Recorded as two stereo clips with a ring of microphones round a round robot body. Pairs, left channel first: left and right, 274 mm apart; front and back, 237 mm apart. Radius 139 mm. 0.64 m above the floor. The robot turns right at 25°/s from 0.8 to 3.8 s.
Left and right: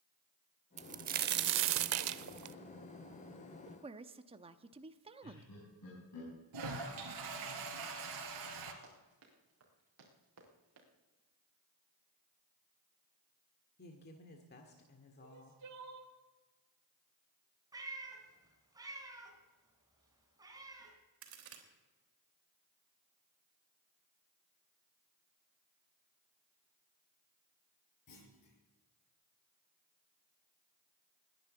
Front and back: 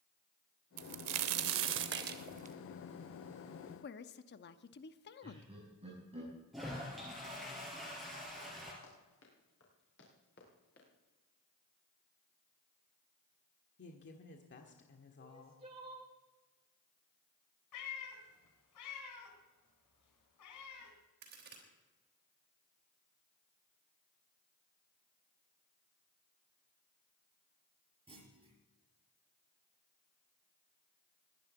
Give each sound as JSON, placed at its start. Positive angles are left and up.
{"t": 0.8, "sound": "a crack", "azimuth_deg": -155, "distance_m": 0.6}
{"t": 3.7, "sound": "a woman speaking", "azimuth_deg": -30, "distance_m": 0.7}
{"t": 5.2, "sound": "laughter", "azimuth_deg": 115, "distance_m": 5.5}
{"t": 6.5, "sound": "a toilet flushing", "azimuth_deg": -90, "distance_m": 2.5}
{"t": 8.8, "sound": "running footsteps", "azimuth_deg": -45, "distance_m": 5.5}
{"t": 13.8, "sound": "a woman speaking", "azimuth_deg": 40, "distance_m": 1.6}
{"t": 15.2, "sound": "crying", "azimuth_deg": -110, "distance_m": 1.7}
{"t": 17.7, "sound": "a cat meowing", "azimuth_deg": -15, "distance_m": 3.0}
{"t": 21.2, "sound": "a crack", "azimuth_deg": -125, "distance_m": 3.5}
{"t": 28.1, "sound": "a clunk", "azimuth_deg": 115, "distance_m": 7.5}